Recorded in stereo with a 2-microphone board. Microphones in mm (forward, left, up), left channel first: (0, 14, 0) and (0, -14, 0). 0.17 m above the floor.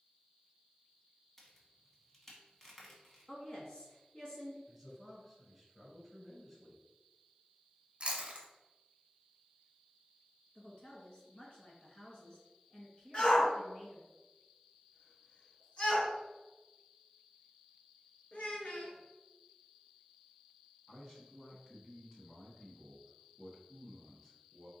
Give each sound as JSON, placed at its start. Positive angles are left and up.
{"t": 1.4, "sound": "a crack", "side_deg": 15, "distance_m": 1.4}
{"t": 3.3, "sound": "a woman speaking", "side_deg": 30, "distance_m": 1.9}
{"t": 4.7, "sound": "a man speaking", "side_deg": 10, "distance_m": 1.9}
{"t": 8.0, "sound": "chewing", "side_deg": -45, "distance_m": 1.3}
{"t": 10.6, "sound": "a woman speaking", "side_deg": 35, "distance_m": 1.6}
{"t": 13.1, "sound": "a shout", "side_deg": 40, "distance_m": 1.9}
{"t": 18.3, "sound": "a child speaking", "side_deg": 55, "distance_m": 1.2}
{"t": 20.9, "sound": "a man speaking", "side_deg": 25, "distance_m": 1.6}